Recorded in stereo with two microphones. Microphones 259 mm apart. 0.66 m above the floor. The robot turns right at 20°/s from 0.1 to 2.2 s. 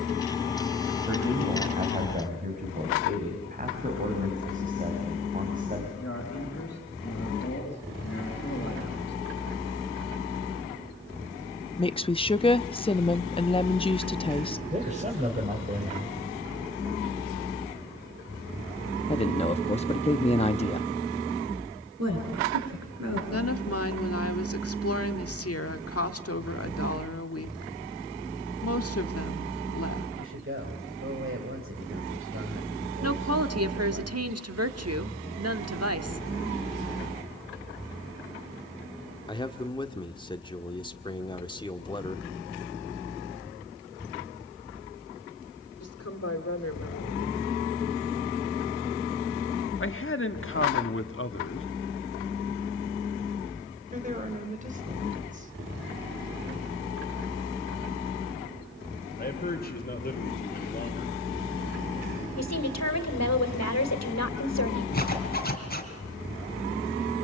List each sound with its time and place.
1.1 s a man speaking: 5° right (ahead or behind), 4 m; by 5.8 s 30° right (ahead or behind), 4 m
5.9 s a man speaking: 45° left (ahead or behind), 4 m
11.8 s a woman speaking: 20° left (ahead or behind), 0.5 m
14.7 s a man speaking: 25° right (ahead or behind), 3.5 m
19.1 s a man speaking: 25° left (ahead or behind), 1.0 m
22.0 s a woman speaking: 85° right, 8.5 m
23.3 s a woman speaking: 60° left (ahead or behind), 1.4 m
30.1 s a man speaking: 50° right (ahead or behind), 3 m
33.0 s a woman speaking: 65° right (ahead or behind), 1.3 m
39.3 s a man speaking: 20° left (ahead or behind), 1.4 m
45.8 s a woman speaking: 65° left (ahead or behind), 2 m
49.8 s a man speaking: 50° left (ahead or behind), 1.4 m
53.9 s a woman speaking: 30° right (ahead or behind), 3 m
59.2 s a man speaking: 35° left (ahead or behind), 3 m
62.4 s a woman speaking: 80° left, 2 m
64.9 s a zipper: 35° left (ahead or behind), 3 m